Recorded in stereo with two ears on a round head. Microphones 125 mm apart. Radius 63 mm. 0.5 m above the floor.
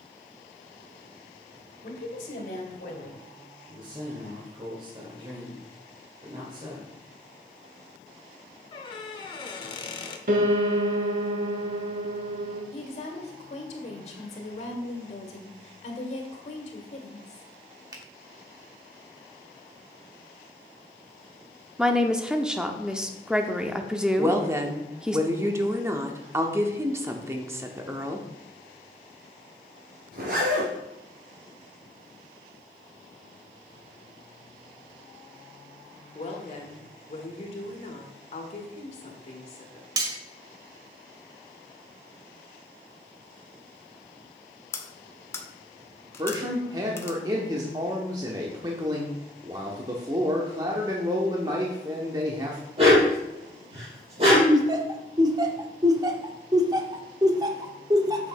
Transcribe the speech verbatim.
When people see a man toiling, they will say now, of course, that I'm dreaming, but not so. He examined the quaint arrangements in the rambling building and their yet quainter fittings. My name is Henshaw, Miss Gregory, I presume. Well then, He's... whether you do or not, I'll give him something, said the Earl. Well then, whether you do or not, I'll give him something, said the Bertram had her in his arms in a twinkling, while to the floor clattered and rolled a knife and a half.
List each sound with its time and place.
1.8 s a woman speaking: 60° left (ahead or behind), 2 m
3.7 s a man speaking: 35° right (ahead or behind), 1.8 m
8.7 s a squeak: 35° left (ahead or behind), 0.9 m
10.3 s a piano: 60° right (ahead or behind), 1.2 m
12.7 s a woman speaking: 50° left (ahead or behind), 1.6 m
17.9 s a finger snap: 25° right (ahead or behind), 1.1 m
21.8 s a woman speaking: 5° right (ahead or behind), 0.7 m
24.2 s a woman speaking: 20° right (ahead or behind), 0.9 m
30.1 s a zipper: 70° right (ahead or behind), 3.5 m
36.1 s a woman speaking: 45° left (ahead or behind), 1.7 m
40.0 s cutlery clinking: 25° right (ahead or behind), 1.0 m
44.7 s cutlery clinking: 20° left (ahead or behind), 0.8 m
46.2 s a man speaking: 25° right (ahead or behind), 1.0 m
52.8 s a dog barking: 45° right (ahead or behind), 4.5 m
54.5 s laughter: 25° right (ahead or behind), 0.9 m